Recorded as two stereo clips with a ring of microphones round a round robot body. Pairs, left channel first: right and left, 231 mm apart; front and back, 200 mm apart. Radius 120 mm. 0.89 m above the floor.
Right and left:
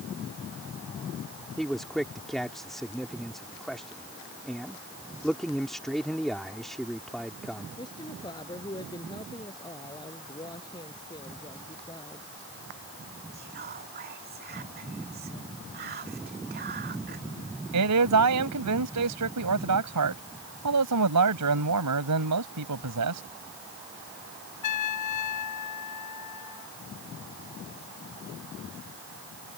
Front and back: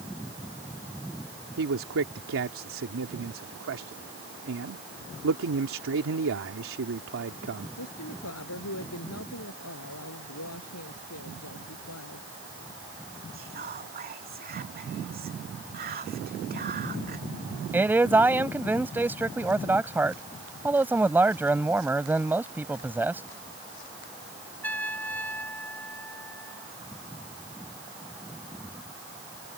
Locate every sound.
1.6 s a man speaking: straight behind
7.8 s a woman speaking: 15° right
13.3 s whispering: 140° left
17.7 s a man speaking: 100° left
24.6 s a trumpet: 85° right